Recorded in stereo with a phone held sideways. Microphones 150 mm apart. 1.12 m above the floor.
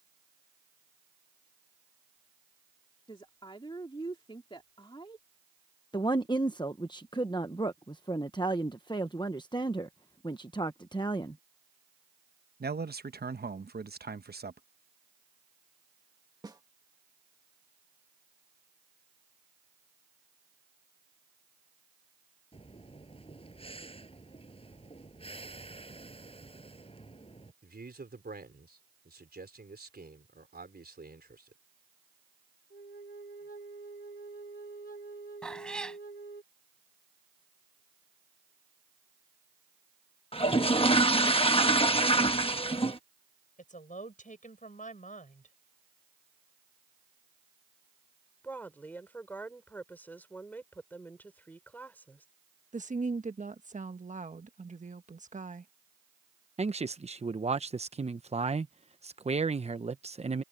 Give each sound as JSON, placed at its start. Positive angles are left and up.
{"t": 3.1, "sound": "a woman speaking", "side_deg": 30}
{"t": 5.9, "sound": "a woman speaking", "side_deg": 30}
{"t": 12.6, "sound": "a man speaking", "side_deg": -80}
{"t": 16.4, "sound": "a snare drum", "side_deg": -25}
{"t": 22.5, "sound": "breathing", "side_deg": 35}
{"t": 27.6, "sound": "a man speaking", "side_deg": -80}
{"t": 32.7, "sound": "a flute", "side_deg": 80}
{"t": 35.4, "sound": "a cat meowing", "side_deg": 5}
{"t": 40.3, "sound": "a toilet flushing", "side_deg": 35}
{"t": 43.6, "sound": "a woman speaking", "side_deg": 55}
{"t": 48.4, "sound": "a woman speaking", "side_deg": 10}
{"t": 52.7, "sound": "a woman speaking", "side_deg": -50}
{"t": 56.6, "sound": "a man speaking", "side_deg": -40}